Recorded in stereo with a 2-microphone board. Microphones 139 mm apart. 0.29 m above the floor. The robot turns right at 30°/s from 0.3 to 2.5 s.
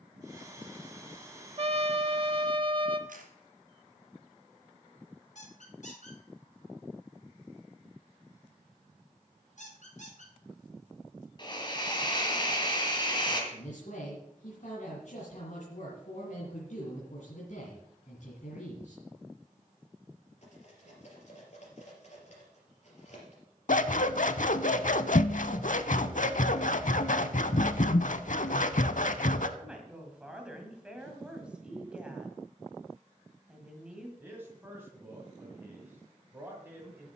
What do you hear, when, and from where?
1.6 s a trumpet: 45° right (ahead or behind), 0.7 m; by 3.0 s 35° right (ahead or behind), 0.7 m
3.1 s a camera shutter: 75° right (ahead or behind), 2.5 m
5.3 s a squeak: 65° left (ahead or behind), 5.5 m
11.4 s a hiss: 35° left (ahead or behind), 2 m
13.5 s a man speaking: 65° left (ahead or behind), 2.5 m
20.4 s cutlery clinking: 55° left (ahead or behind), 3.5 m
23.7 s scissors: 70° left (ahead or behind), 0.5 m
29.6 s a woman speaking: 5° right (ahead or behind), 2 m
34.2 s a man speaking: 15° right (ahead or behind), 1.8 m